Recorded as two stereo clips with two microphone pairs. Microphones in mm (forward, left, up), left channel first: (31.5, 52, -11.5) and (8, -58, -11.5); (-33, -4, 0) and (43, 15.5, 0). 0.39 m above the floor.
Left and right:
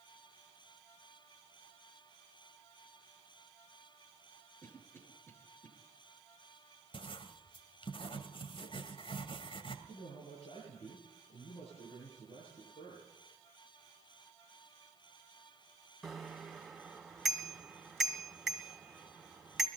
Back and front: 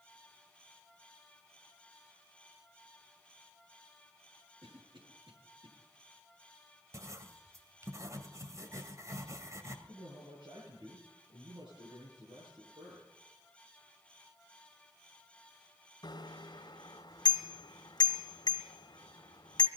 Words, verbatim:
You know how much I can do, and you must arrange the rest with her.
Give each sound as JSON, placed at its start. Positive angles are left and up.
{"t": 4.6, "sound": "a cough", "azimuth_deg": 10, "distance_m": 7.5}
{"t": 6.9, "sound": "writing", "azimuth_deg": 55, "distance_m": 1.9}
{"t": 9.9, "sound": "a man speaking", "azimuth_deg": 35, "distance_m": 9.0}
{"t": 16.0, "sound": "a bicycle bell", "azimuth_deg": 170, "distance_m": 2.0}